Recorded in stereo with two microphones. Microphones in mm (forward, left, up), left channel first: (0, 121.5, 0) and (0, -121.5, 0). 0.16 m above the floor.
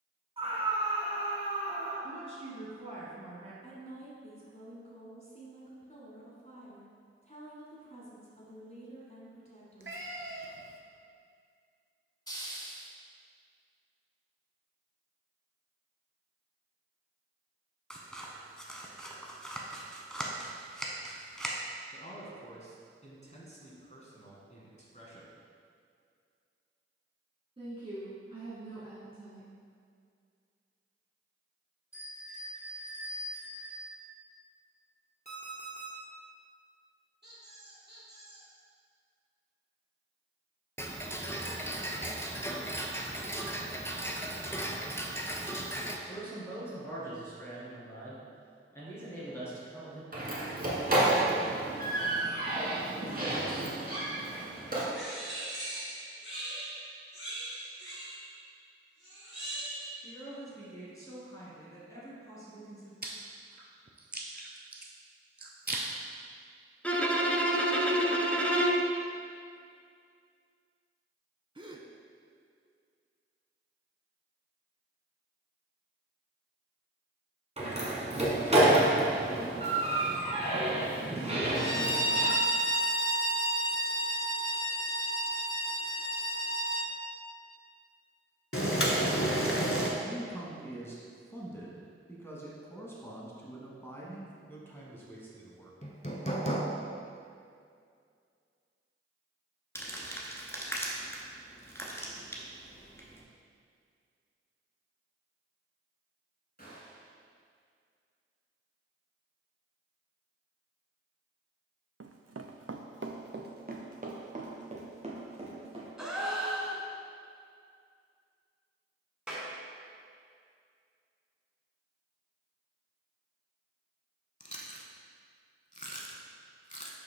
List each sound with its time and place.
0.4 s a scream: 25° right (ahead or behind), 1.2 m; by 1.9 s 20° right (ahead or behind), 2.5 m
2.0 s a woman speaking: 25° right (ahead or behind), 1.4 m
3.6 s a woman speaking: 30° left (ahead or behind), 1.4 m
9.8 s a cat meowing: 60° right (ahead or behind), 0.8 m
12.3 s a hiss: 15° left (ahead or behind), 0.9 m
17.9 s scissors: 5° left (ahead or behind), 0.8 m
21.9 s a man speaking: 30° left (ahead or behind), 1.4 m
27.6 s a woman speaking: 25° right (ahead or behind), 1.3 m
31.9 s a bell: 55° left (ahead or behind), 1.9 m
35.2 s an alarm clock: 40° right (ahead or behind), 1.8 m
37.2 s a squeak: 45° right (ahead or behind), 1.7 m
40.8 s ticking: 10° left (ahead or behind), 0.5 m
46.1 s a man speaking: 10° left (ahead or behind), 2 m
50.1 s a door slam: 40° right (ahead or behind), 1.5 m
54.9 s a bird: 55° left (ahead or behind), 1.9 m
60.0 s a woman speaking: 15° left (ahead or behind), 2 m
63.0 s chewing: 45° right (ahead or behind), 0.8 m
66.8 s a violin: 5° left (ahead or behind), 0.6 m
71.5 s a gasp: 20° right (ahead or behind), 0.5 m
77.6 s a door slam: 25° right (ahead or behind), 1.3 m
81.5 s a violin: 60° left (ahead or behind), 0.6 m
88.5 s boiling: 60° left (ahead or behind), 0.8 m
90.0 s a man speaking: 10° left (ahead or behind), 1.1 m
94.5 s a man speaking: 10° left (ahead or behind), 1.2 m
95.8 s hammering: 30° left (ahead or behind), 0.6 m
99.8 s crumpling: 10° left (ahead or behind), 1.0 m
106.6 s a gunshot: 40° left (ahead or behind), 2 m
112.0 s running footsteps: 70° right (ahead or behind), 0.5 m; by 115.9 s 25° right (ahead or behind), 2.5 m
116.0 s a gasp: 5° right (ahead or behind), 0.9 m
119.3 s a clap: 5° right (ahead or behind), 1.6 m
124.4 s chewing: 30° left (ahead or behind), 0.7 m